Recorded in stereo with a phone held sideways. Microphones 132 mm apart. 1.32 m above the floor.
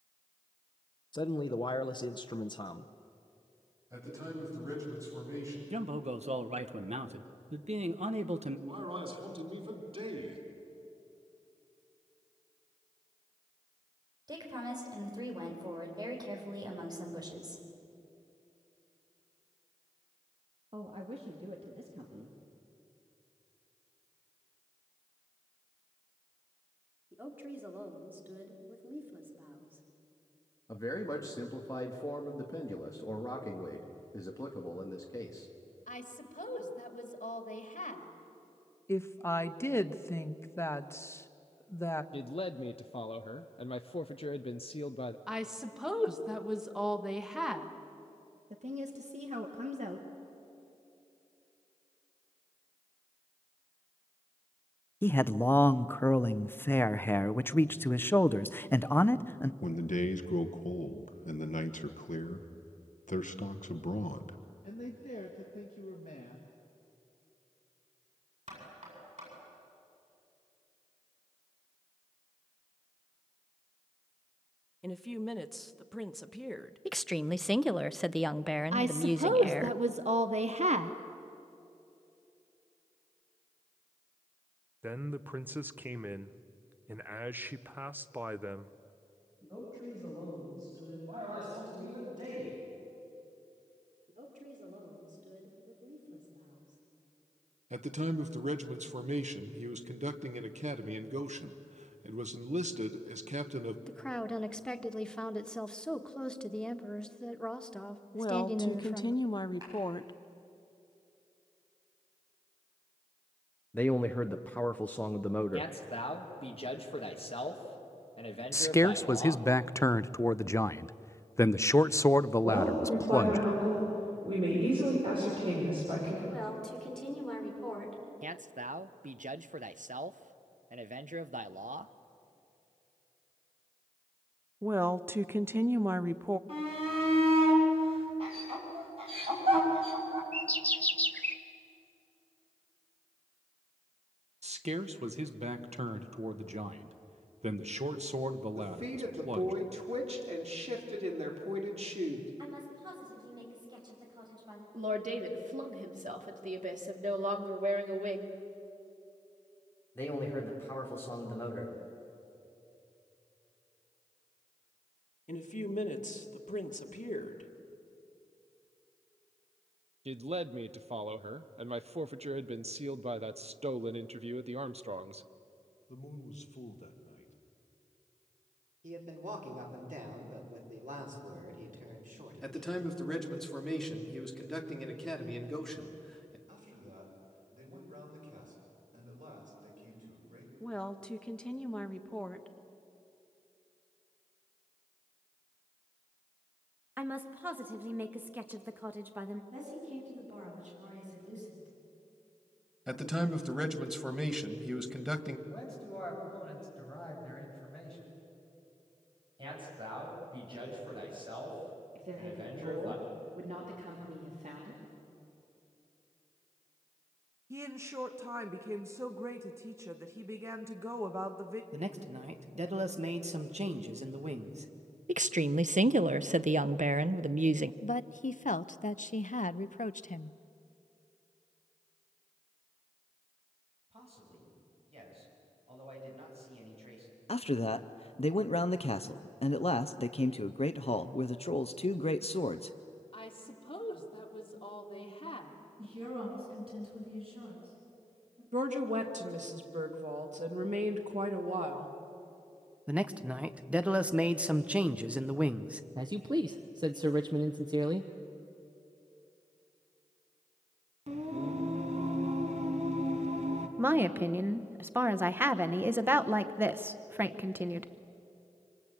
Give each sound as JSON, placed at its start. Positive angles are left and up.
{"t": 1.1, "sound": "a man speaking", "side_deg": 35, "distance_m": 0.6}
{"t": 3.9, "sound": "a man speaking", "side_deg": -25, "distance_m": 9.5}
{"t": 5.7, "sound": "a man speaking", "side_deg": -55, "distance_m": 1.1}
{"t": 8.7, "sound": "a man speaking", "side_deg": -50, "distance_m": 4.0}
{"t": 14.3, "sound": "a woman speaking", "side_deg": -30, "distance_m": 4.5}
{"t": 20.7, "sound": "a man speaking", "side_deg": -50, "distance_m": 1.9}
{"t": 27.1, "sound": "a woman speaking", "side_deg": -15, "distance_m": 3.0}
{"t": 30.7, "sound": "a man speaking", "side_deg": 25, "distance_m": 1.7}
{"t": 35.9, "sound": "a woman speaking", "side_deg": 80, "distance_m": 2.5}
{"t": 38.9, "sound": "a woman speaking", "side_deg": 20, "distance_m": 0.9}
{"t": 42.1, "sound": "a man speaking", "side_deg": 45, "distance_m": 0.6}
{"t": 45.3, "sound": "a woman speaking", "side_deg": -5, "distance_m": 1.8}
{"t": 48.5, "sound": "a woman speaking", "side_deg": -60, "distance_m": 1.6}
{"t": 55.0, "sound": "a man speaking", "side_deg": 15, "distance_m": 0.6}
{"t": 59.6, "sound": "a man speaking", "side_deg": 75, "distance_m": 1.3}
{"t": 64.6, "sound": "a man speaking", "side_deg": 70, "distance_m": 2.0}
{"t": 68.5, "sound": "knocking", "side_deg": -65, "distance_m": 8.0}
{"t": 74.8, "sound": "a woman speaking", "side_deg": 0, "distance_m": 0.8}
{"t": 76.8, "sound": "a woman speaking", "side_deg": 0, "distance_m": 0.5}
{"t": 78.7, "sound": "a woman speaking", "side_deg": -60, "distance_m": 0.8}
{"t": 84.8, "sound": "a man speaking", "side_deg": -15, "distance_m": 0.7}
{"t": 89.4, "sound": "a woman speaking", "side_deg": -25, "distance_m": 7.5}
{"t": 91.1, "sound": "a man speaking", "side_deg": -75, "distance_m": 7.5}
{"t": 94.1, "sound": "a woman speaking", "side_deg": -85, "distance_m": 3.5}
{"t": 97.7, "sound": "a man speaking", "side_deg": -65, "distance_m": 1.3}
{"t": 103.9, "sound": "a woman speaking", "side_deg": 5, "distance_m": 1.2}
{"t": 108.1, "sound": "a woman speaking", "side_deg": 35, "distance_m": 0.7}
{"t": 109.6, "sound": "a clap", "side_deg": -30, "distance_m": 9.0}
{"t": 113.7, "sound": "a man speaking", "side_deg": 10, "distance_m": 0.6}
{"t": 115.5, "sound": "a man speaking", "side_deg": 50, "distance_m": 2.5}
{"t": 118.5, "sound": "a man speaking", "side_deg": 20, "distance_m": 0.5}
{"t": 122.4, "sound": "a woman speaking", "side_deg": -40, "distance_m": 5.0}
{"t": 126.2, "sound": "a woman speaking", "side_deg": 5, "distance_m": 5.5}
{"t": 128.2, "sound": "a man speaking", "side_deg": -75, "distance_m": 0.8}
{"t": 134.6, "sound": "a woman speaking", "side_deg": -15, "distance_m": 0.6}
{"t": 136.5, "sound": "a shout", "side_deg": -45, "distance_m": 7.0}
{"t": 140.3, "sound": "a bird", "side_deg": 15, "distance_m": 0.9}
{"t": 144.4, "sound": "a man speaking", "side_deg": -60, "distance_m": 1.3}
{"t": 148.6, "sound": "a woman speaking", "side_deg": -55, "distance_m": 3.0}
{"t": 152.4, "sound": "a woman speaking", "side_deg": -35, "distance_m": 6.5}
{"t": 154.7, "sound": "a woman speaking", "side_deg": -70, "distance_m": 2.5}
{"t": 159.9, "sound": "a man speaking", "side_deg": 20, "distance_m": 4.0}
{"t": 165.3, "sound": "a woman speaking", "side_deg": 75, "distance_m": 1.8}
{"t": 170.1, "sound": "a man speaking", "side_deg": -55, "distance_m": 0.7}
{"t": 175.9, "sound": "a man speaking", "side_deg": 60, "distance_m": 2.0}
{"t": 178.8, "sound": "a man speaking", "side_deg": -85, "distance_m": 4.5}
{"t": 182.4, "sound": "a man speaking", "side_deg": 5, "distance_m": 3.0}
{"t": 186.5, "sound": "a man speaking", "side_deg": -80, "distance_m": 7.0}
{"t": 190.6, "sound": "a woman speaking", "side_deg": 5, "distance_m": 1.4}
{"t": 197.0, "sound": "a woman speaking", "side_deg": -15, "distance_m": 1.6}
{"t": 199.5, "sound": "a woman speaking", "side_deg": -65, "distance_m": 9.0}
{"t": 202.9, "sound": "a man speaking", "side_deg": -5, "distance_m": 1.6}
{"t": 205.5, "sound": "a man speaking", "side_deg": 5, "distance_m": 8.5}
{"t": 209.4, "sound": "a man speaking", "side_deg": -40, "distance_m": 7.5}
{"t": 211.9, "sound": "a woman speaking", "side_deg": -65, "distance_m": 3.0}
{"t": 217.5, "sound": "a woman speaking", "side_deg": -20, "distance_m": 1.1}
{"t": 221.7, "sound": "a man speaking", "side_deg": -60, "distance_m": 1.7}
{"t": 225.1, "sound": "a woman speaking", "side_deg": -70, "distance_m": 0.7}
{"t": 227.8, "sound": "a woman speaking", "side_deg": 75, "distance_m": 0.6}
{"t": 233.9, "sound": "a man speaking", "side_deg": -50, "distance_m": 7.0}
{"t": 237.3, "sound": "a man speaking", "side_deg": 50, "distance_m": 0.6}
{"t": 243.1, "sound": "a woman speaking", "side_deg": 45, "distance_m": 2.5}
{"t": 245.8, "sound": "a woman speaking", "side_deg": -45, "distance_m": 10.0}
{"t": 248.5, "sound": "a woman speaking", "side_deg": -65, "distance_m": 2.5}
{"t": 252.9, "sound": "a man speaking", "side_deg": -10, "distance_m": 0.9}
{"t": 255.9, "sound": "a man speaking", "side_deg": -35, "distance_m": 0.9}
{"t": 261.1, "sound": "singing", "side_deg": -60, "distance_m": 2.0}
{"t": 263.8, "sound": "a woman speaking", "side_deg": -15, "distance_m": 0.8}